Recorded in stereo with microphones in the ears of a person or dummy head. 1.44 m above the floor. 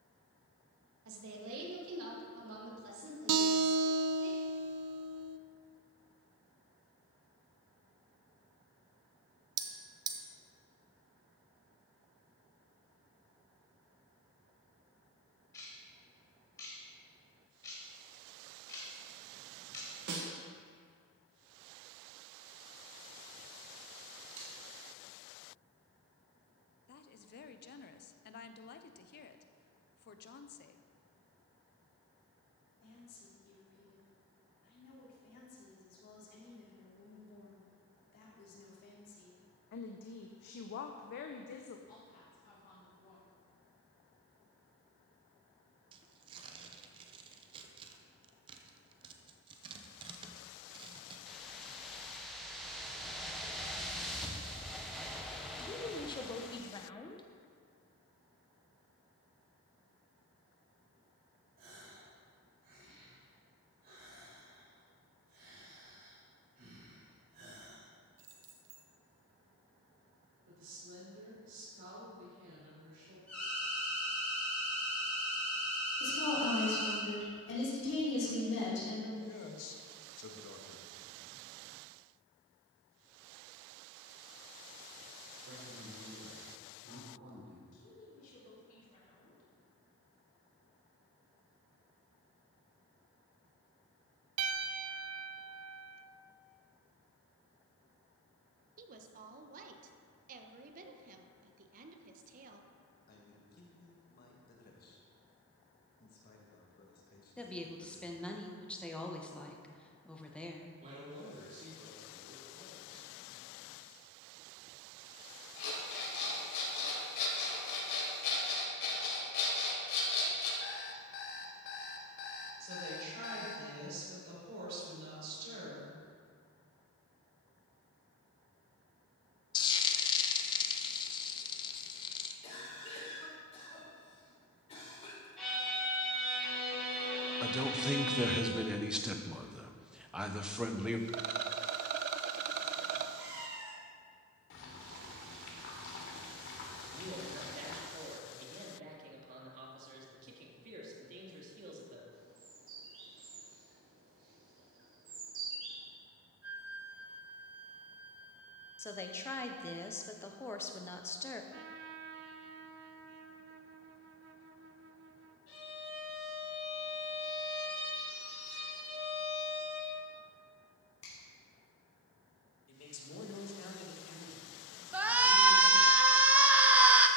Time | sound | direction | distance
1.1 | a woman speaking | 80° right | 2 m
3.3 | a guitar | 80° right | 0.7 m
9.6 | a bell | 20° right (ahead or behind) | 0.7 m
15.5 | ticking | 15° left (ahead or behind) | 1.3 m
20.1 | a snare drum | 60° right (ahead or behind) | 1.6 m
24.4 | a splash | 45° right (ahead or behind) | 2.5 m
26.9 | a woman speaking | 50° left (ahead or behind) | 0.7 m
32.8 | a woman speaking | 50° left (ahead or behind) | 3 m
39.7 | a woman speaking | 60° left (ahead or behind) | 0.7 m
41.9 | a woman speaking | 45° left (ahead or behind) | 2.5 m
45.9 | tearing paper | 30° right (ahead or behind) | 1.0 m
51.3 | a whoosh | centre (ahead or behind) | 1.0 m
55.6 | a woman speaking | 25° left (ahead or behind) | 1.0 m
61.6 | a gasp | 55° right (ahead or behind) | 4.5 m
68.2 | keys jangling | 15° right (ahead or behind) | 0.7 m
70.5 | a woman speaking | 75° right (ahead or behind) | 4.5 m
73.3 | an alarm | 5° left (ahead or behind) | 3.5 m
76.0 | a woman speaking | 60° left (ahead or behind) | 3.5 m
79.2 | a man speaking | 70° left (ahead or behind) | 1.5 m
85.5 | a man speaking | 80° right | 4.5 m
87.7 | a woman speaking | 40° left (ahead or behind) | 3.5 m
94.4 | a piano | 80° right | 0.9 m
98.8 | a woman speaking | 40° right (ahead or behind) | 1.1 m
103.1 | a man speaking | 50° left (ahead or behind) | 1.9 m
107.4 | a woman speaking | 5° left (ahead or behind) | 1.2 m
110.8 | a man speaking | 45° right (ahead or behind) | 4 m
115.6 | an alarm clock | 65° left (ahead or behind) | 4 m
120.6 | an alarm clock | 45° left (ahead or behind) | 1.1 m
122.6 | a woman speaking | 50° right (ahead or behind) | 5 m
129.5 | frying | 25° left (ahead or behind) | 0.9 m
132.4 | a cough | 35° left (ahead or behind) | 4.5 m
135.4 | a violin | 5° left (ahead or behind) | 4.5 m
137.4 | a man speaking | 5° right (ahead or behind) | 1.0 m
141.1 | a rattle | 45° right (ahead or behind) | 0.6 m
143.2 | a cat meowing | 10° right (ahead or behind) | 4.5 m
144.5 | boiling | 60° left (ahead or behind) | 1.8 m
146.8 | a man speaking | 40° right (ahead or behind) | 2 m
152.1 | a bird | 70° right (ahead or behind) | 2.5 m
156.4 | a flute | 5° right (ahead or behind) | 0.6 m
158.8 | a woman speaking | 15° left (ahead or behind) | 0.9 m
161.5 | a trumpet | 60° right (ahead or behind) | 0.7 m
165.5 | a violin | 75° left (ahead or behind) | 5 m
171.0 | a finger snap | 35° left (ahead or behind) | 3 m
172.7 | a man speaking | 75° left (ahead or behind) | 2.5 m
174.9 | a shout | 10° right (ahead or behind) | 1.0 m